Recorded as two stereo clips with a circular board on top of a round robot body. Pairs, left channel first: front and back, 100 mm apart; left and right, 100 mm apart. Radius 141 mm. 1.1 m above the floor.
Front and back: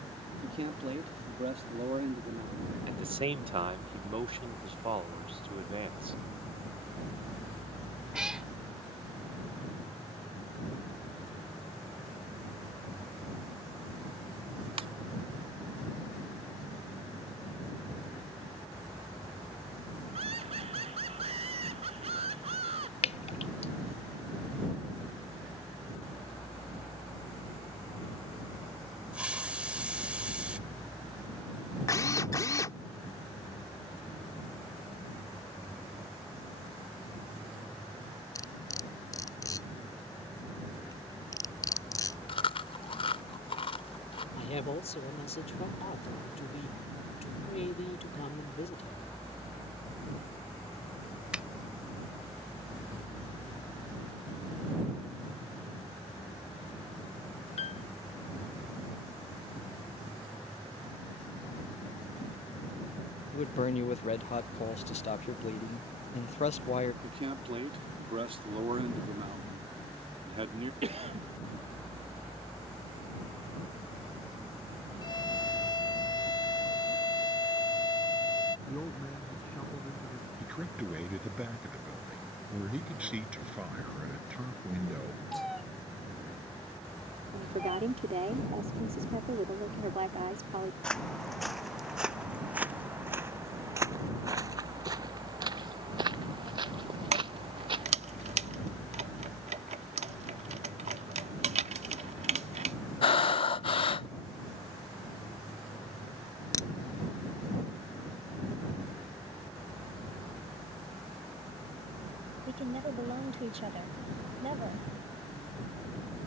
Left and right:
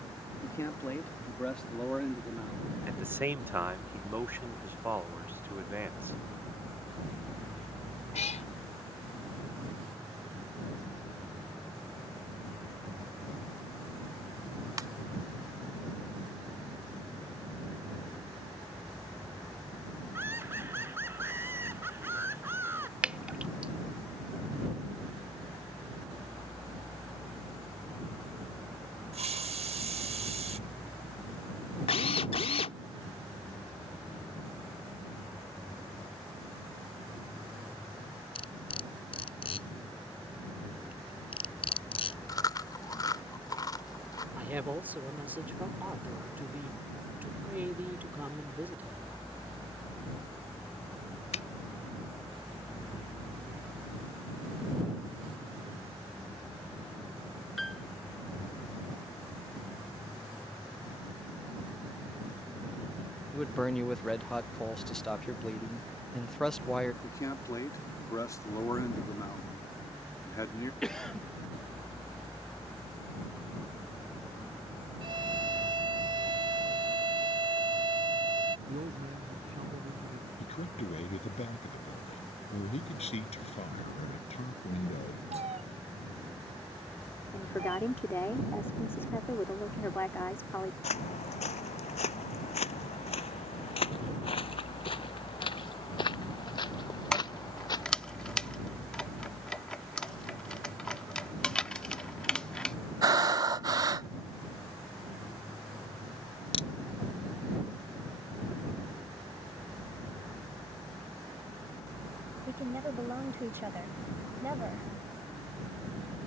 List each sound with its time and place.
0.4 s a man speaking: 150° left; by 2.8 s 170° right
2.9 s a man speaking: 160° right
8.1 s a cat meowing: 95° left
14.8 s a ringtone: 145° right
20.1 s laughter: 160° right
23.0 s dripping: 10° right
29.1 s a hiss: 100° right
31.9 s a drill: 60° left
38.4 s cutlery clinking: 60° left
42.3 s chewing: 35° left
44.4 s a man speaking: 15° right
51.3 s a finger snap: 100° left
57.6 s a piano: straight ahead
63.3 s a man speaking: 5° left
67.0 s a man speaking: 150° left
70.8 s a cough: 175° left
75.0 s a violin: 50° right
78.7 s a man speaking: 75° right
80.4 s a man speaking: 100° left
85.3 s a cat meowing: 90° right
87.3 s a woman speaking: 160° left
90.8 s footsteps: 80° left; by 97.8 s 140° left
97.1 s keys jangling: 170° left
103.0 s breathing: 35° right
106.5 s a crack: 60° left
112.5 s a woman speaking: 160° right